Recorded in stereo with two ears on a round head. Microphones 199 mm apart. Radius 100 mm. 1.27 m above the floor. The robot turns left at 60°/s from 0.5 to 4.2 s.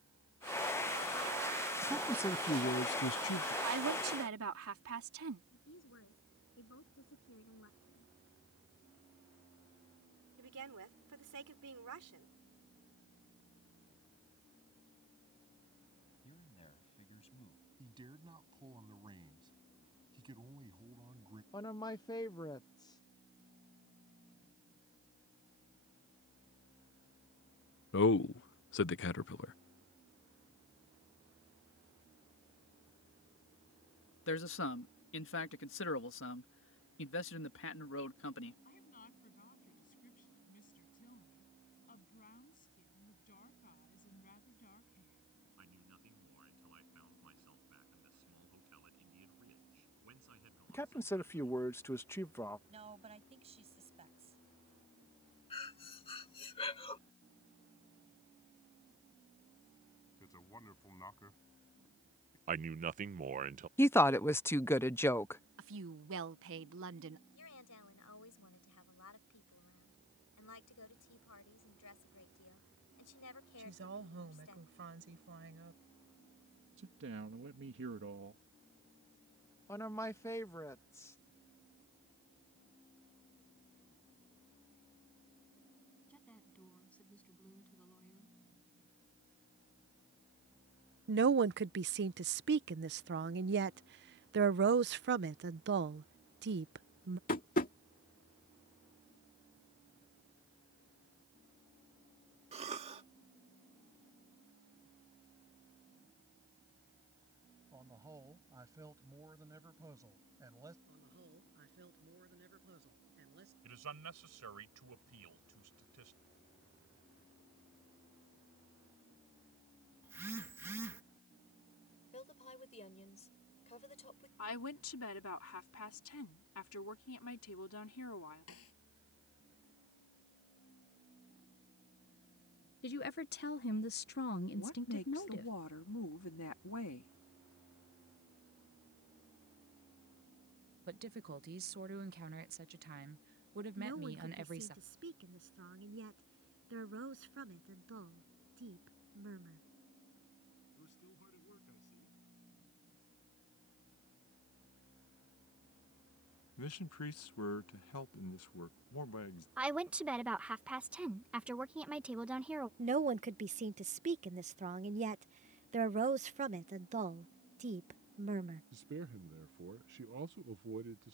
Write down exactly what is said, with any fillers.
What was a few words to his tutor? I went to bed about half past ten. With these words, they both disappeared and left him. To begin with, for the sake of being Russian. Here and there, figures moved. He dared not pull on the reins. He could only hold on grip. One of my favorites. Oh, said the caterpillar. There's a sum, in fact a considerable sum, invested in the Patent Road Company. I have not forgot your description of Mister Tillman. A brown skin with dark eyes and rather dark hair. I knew nothing more until I found myself back in the small hotel at Indian Ridge, whence I had gone. The captain said a few words to his chief-op. No, but I think she suspects. It's a wonderful knocker. I knew nothing more until... He thought it was too good a joke. A few well-paid London... Your Aunt Ellen always wanted to have a lot of people around, and liked to go to tea parties and dress a great deal, and she never cared... She's all home, echoed Franzi, flying up. Sit down and let me hear it all. One of my favorites. Shut that door, said Mister Bloom to the lawyer. No one could be seen to speak in this throng, and yet there arose from it a dull, deep... On the whole, I felt more than ever puzzled, and less... On the whole, I felt more than ever puzzled, and less... It is unnecessary to appeal to statistics. Fill the pie with the onions. Cover the top with... I went to bed about half past ten, after working at my table down here a while. Did you ever tell him the strong instinctive motive? What makes the water move in that way? What difficulties sore to encounter at such a time would have met me on every side. No one could be seen to speak in this throng, and yet there arose from it a dull, deep murmur. You're still hard at work, I see. Mission priests were to help in this work more by ex- I went to bed about half past ten, after working at my table down here. No one could be seen to speak in this throng, and yet there arose from it a dull, deep murmur. To spare him, therefore, she also avoided to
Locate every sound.
1.8 s a man speaking: 170° right; by 3.5 s 90° left
3.6 s a woman speaking: 75° right; by 5.4 s 110° right
5.5 s a woman speaking: 60° left (ahead or behind)
10.4 s a woman speaking: 80° right
16.2 s a man speaking: 30° left (ahead or behind)
17.8 s a man speaking: 20° right (ahead or behind)
21.5 s a woman speaking: 20° left (ahead or behind)
27.9 s a man speaking: 55° left (ahead or behind)
34.3 s a man speaking: 60° left (ahead or behind)
38.6 s a woman speaking: 40° left (ahead or behind)
45.6 s a man speaking: 75° right (ahead or behind)
50.7 s a man speaking: 10° left (ahead or behind)
52.7 s a woman speaking: 30° right (ahead or behind)
55.5 s breathing: 25° left (ahead or behind)
60.2 s a man speaking: 15° left (ahead or behind)
62.5 s a man speaking: 35° right (ahead or behind)
63.8 s a woman speaking: 10° left (ahead or behind)
65.6 s a woman speaking: 65° right (ahead or behind)
67.3 s a woman speaking: 75° left (ahead or behind)
73.6 s a woman speaking: 55° right (ahead or behind)
76.8 s a man speaking: 60° right (ahead or behind)
79.7 s a woman speaking: 15° left (ahead or behind)
86.1 s a woman speaking: 5° left (ahead or behind)
91.1 s a woman speaking: 50° right (ahead or behind)
97.3 s tapping: 40° left (ahead or behind)
102.5 s a cough: 30° right (ahead or behind)
107.7 s a man speaking: 15° right (ahead or behind)
110.9 s a man speaking: 50° right (ahead or behind)
113.6 s a man speaking: 80° right
120.0 s a phone buzzing: 10° right (ahead or behind)
122.1 s a woman speaking: 30° left (ahead or behind)
124.4 s a woman speaking: 70° left (ahead or behind)
128.5 s a snare drum: 70° left (ahead or behind)
132.8 s a woman speaking: 45° left (ahead or behind)
134.6 s a woman speaking: 70° left (ahead or behind)
140.9 s a woman speaking: 45° right (ahead or behind)
143.8 s a woman speaking: 55° right (ahead or behind)
150.8 s a man speaking: 55° left (ahead or behind)
156.6 s a man speaking: 75° left (ahead or behind)
159.6 s a woman speaking: 5° right (ahead or behind)
162.8 s a woman speaking: 35° right (ahead or behind)
168.7 s a man speaking: 55° right (ahead or behind)